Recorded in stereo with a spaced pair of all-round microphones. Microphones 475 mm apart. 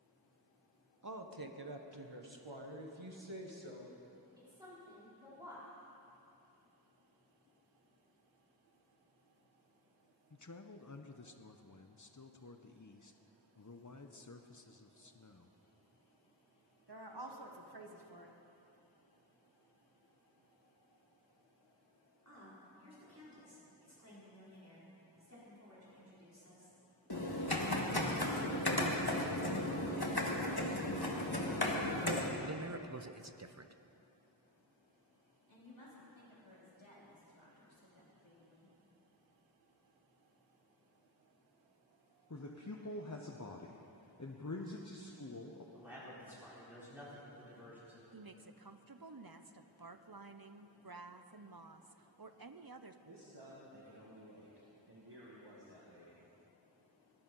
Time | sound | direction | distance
1.0 | a woman speaking | 40° right (ahead or behind) | 1.0 m
4.4 | a woman speaking | 10° right (ahead or behind) | 4.5 m
10.3 | a man speaking | 40° left (ahead or behind) | 0.7 m
16.9 | a woman speaking | 55° right (ahead or behind) | 1.3 m
22.2 | a woman speaking | 35° right (ahead or behind) | 5 m
27.1 | typing on a keyboard | 55° left (ahead or behind) | 1.5 m
32.4 | a man speaking | 35° right (ahead or behind) | 0.6 m
35.5 | a woman speaking | 85° left | 3.5 m
42.3 | a man speaking | 40° left (ahead or behind) | 0.8 m
45.7 | a man speaking | 5° right (ahead or behind) | 4 m
48.1 | a woman speaking | 50° right (ahead or behind) | 0.7 m
53.0 | a man speaking | 60° right (ahead or behind) | 1.8 m